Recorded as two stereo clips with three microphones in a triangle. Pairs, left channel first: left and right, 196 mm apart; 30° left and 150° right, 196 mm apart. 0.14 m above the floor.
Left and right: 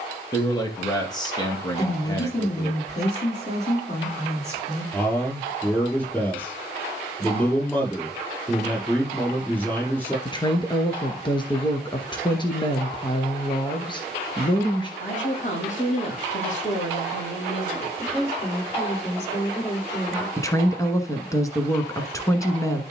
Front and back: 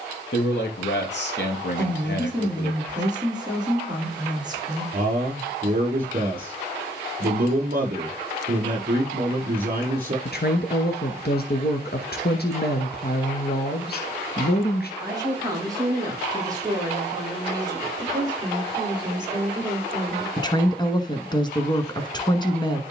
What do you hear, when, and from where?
0.3 s a man speaking: 25° left, 3 m
1.8 s a woman speaking: 140° left, 7.5 m
4.9 s a man speaking: 170° left, 6 m
10.2 s a woman speaking: 30° left, 1.7 m
15.0 s a woman speaking: 140° left, 5 m
18.0 s a woman speaking: 140° left, 8.5 m
20.4 s a woman speaking: 45° left, 1.1 m